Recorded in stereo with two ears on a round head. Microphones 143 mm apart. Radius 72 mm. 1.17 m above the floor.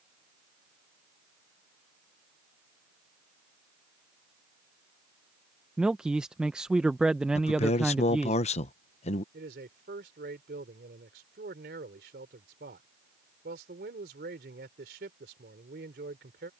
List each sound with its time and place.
5.8 s a man speaking: 5° right (ahead or behind)
7.3 s a man speaking: 45° left (ahead or behind)
9.3 s a man speaking: 65° right (ahead or behind)